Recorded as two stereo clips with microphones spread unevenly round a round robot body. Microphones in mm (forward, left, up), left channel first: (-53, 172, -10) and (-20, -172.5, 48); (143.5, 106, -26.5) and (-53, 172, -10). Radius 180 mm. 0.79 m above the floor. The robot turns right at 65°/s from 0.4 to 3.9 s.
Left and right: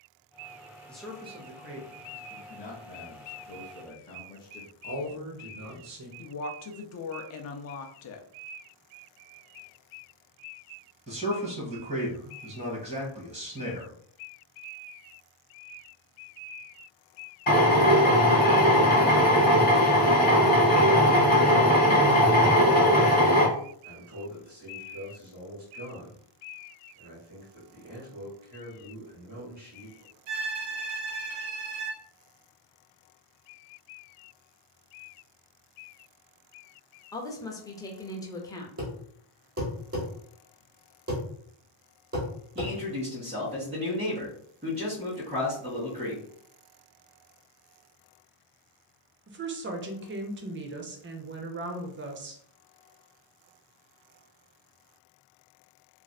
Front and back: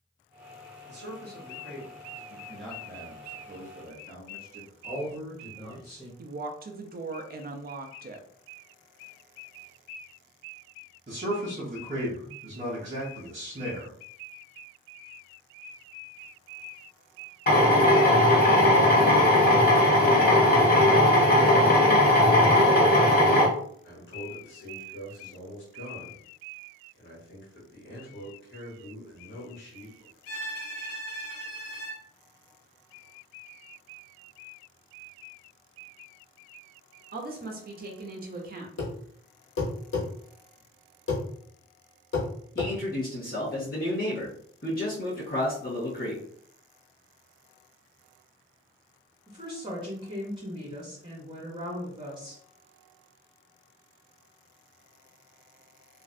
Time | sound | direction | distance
0.9 | a man speaking | 170° left | 0.9 m
2.3 | a man speaking | 45° left | 0.8 m
4.8 | a man speaking | 105° right | 0.7 m
6.2 | a woman speaking | 120° left | 0.5 m
11.1 | a man speaking | 160° right | 0.9 m
17.5 | a drill | 30° left | 1.4 m
23.9 | a man speaking | 15° right | 1.7 m
30.3 | a violin | 45° right | 0.7 m
37.1 | a woman speaking | 155° left | 0.6 m
38.8 | a thud | 30° right | 1.3 m
42.5 | a man speaking | 5° right | 1.0 m
49.3 | a woman speaking | 135° right | 0.6 m